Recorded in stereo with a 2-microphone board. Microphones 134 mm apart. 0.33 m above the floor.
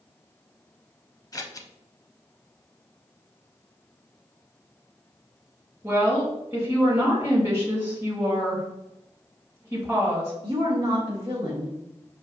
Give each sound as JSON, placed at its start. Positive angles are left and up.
{"t": 1.3, "sound": "scissors", "side_deg": 30, "distance_m": 0.6}
{"t": 5.8, "sound": "a woman speaking", "side_deg": -25, "distance_m": 1.8}
{"t": 10.4, "sound": "a woman speaking", "side_deg": -40, "distance_m": 2.0}